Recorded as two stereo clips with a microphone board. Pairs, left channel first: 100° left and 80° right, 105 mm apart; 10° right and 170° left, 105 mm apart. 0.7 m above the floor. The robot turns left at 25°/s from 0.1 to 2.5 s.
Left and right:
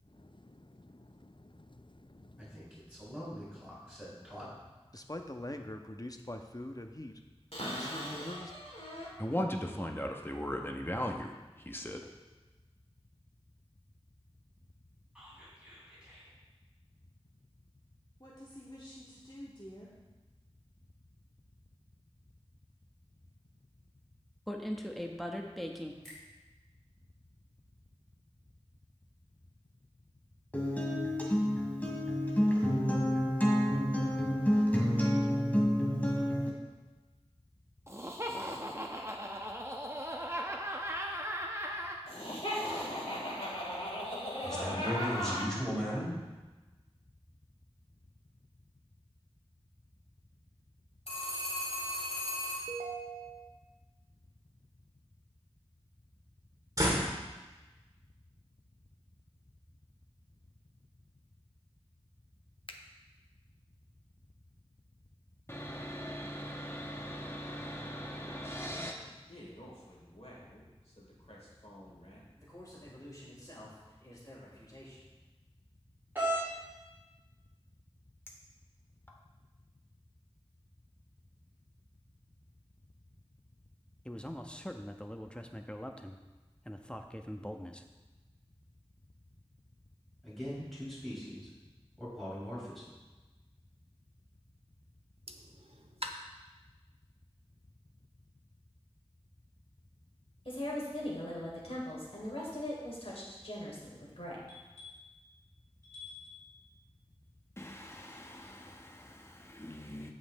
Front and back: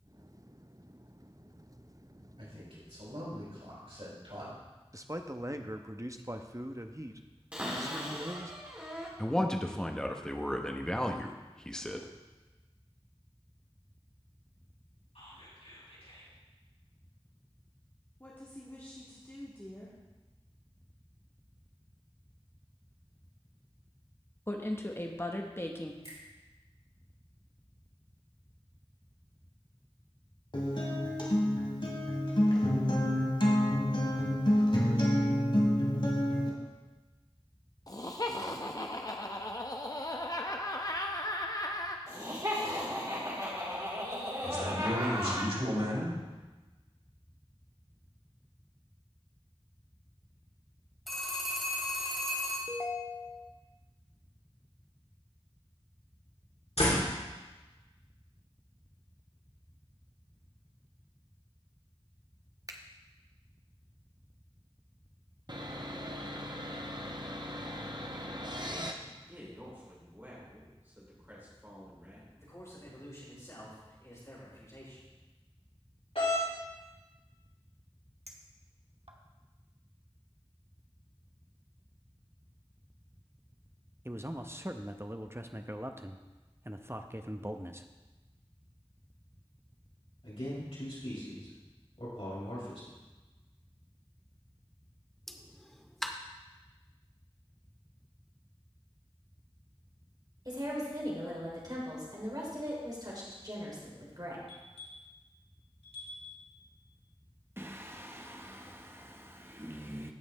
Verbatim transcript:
I think it's a lovely clock, said Tot, despite the languor produced by food and heat. I wanted to find out if they were of any value, he said. What does he wish you to do, dear? Put into a buttered baking. Itself is their reputation. He was almost certain that the little dressmaker loved him, and the thought gave him boldness. Again, two species, or polymorphism. His hair was thinning a little at the temples, and the rest of it was touched generously with gray.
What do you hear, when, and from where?
2.4 s a man speaking: 170° right, 4 m
4.9 s a man speaking: 130° left, 0.6 m
7.5 s a cupboard door: 90° left, 2 m
9.2 s a man speaking: 65° left, 0.7 m
15.2 s whispering: 5° left, 5 m
18.2 s a woman speaking: 60° left, 1.3 m
24.5 s a woman speaking: 15° left, 0.8 m
26.0 s a finger snap: 175° right, 3.5 m
30.5 s a guitar: 25° left, 1.6 m
37.9 s laughter: 35° right, 0.6 m
42.1 s laughter: 120° left, 3.5 m
44.4 s a man speaking: 170° right, 3 m
51.1 s a phone ringing: 80° left, 3 m
52.7 s a ringtone: 75° right, 0.8 m
56.8 s a door slam: 25° right, 1.7 m
62.7 s a finger snap: 120° left, 0.6 m
65.5 s sawing: 155° left, 0.8 m
69.0 s a man speaking: 100° left, 3 m
72.4 s a man speaking: 50° left, 3.5 m
76.2 s a doorbell: 10° right, 4.5 m
78.3 s a clink: 170° left, 1.0 m
84.0 s a man speaking: 165° left, 0.5 m
90.2 s a man speaking: 15° left, 4.5 m
95.3 s a pop: 100° right, 0.7 m
100.5 s a woman speaking: 120° left, 3 m
104.5 s a bell: 25° right, 4 m
107.6 s singing: 130° left, 0.5 m